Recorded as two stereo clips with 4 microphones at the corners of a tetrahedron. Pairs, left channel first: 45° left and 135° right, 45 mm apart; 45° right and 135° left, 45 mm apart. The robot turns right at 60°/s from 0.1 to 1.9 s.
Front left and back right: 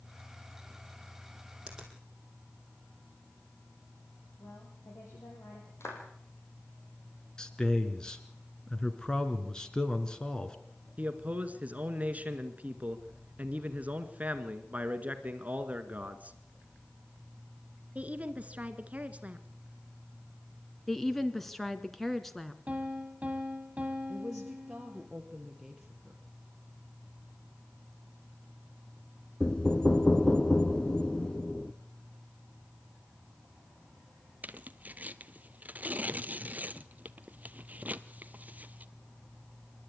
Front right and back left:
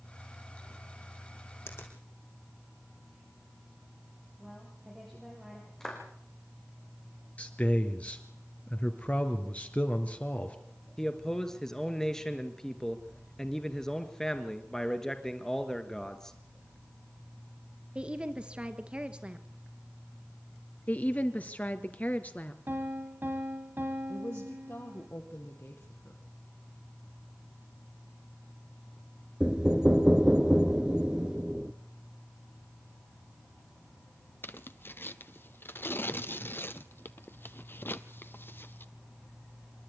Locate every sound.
1.7 s a finger snap: 70° right, 4 m; by 1.9 s 55° right, 4 m
4.4 s a woman speaking: 50° left, 6 m
5.8 s a clap: 30° left, 4 m
7.4 s a man speaking: 20° right, 1.9 m
11.0 s a man speaking: 120° right, 1.6 m
17.9 s a woman speaking: 175° right, 1.4 m
20.9 s a woman speaking: 40° right, 1.3 m
22.7 s a piano: 165° left, 2.5 m
24.1 s a woman speaking: 55° right, 2.5 m
29.4 s knocking: 80° left, 0.8 m
34.4 s tearing paper: 85° right, 0.6 m